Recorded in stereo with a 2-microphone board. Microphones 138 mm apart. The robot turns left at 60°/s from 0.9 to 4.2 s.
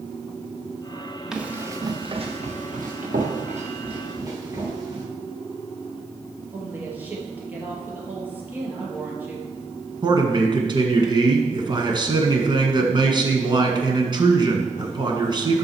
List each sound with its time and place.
1.3 s running footsteps: 5° right (ahead or behind), 1.5 m; by 5.0 s 30° right (ahead or behind), 4 m
6.5 s a woman speaking: 15° right (ahead or behind), 3 m
10.0 s a man speaking: 35° right (ahead or behind), 1.5 m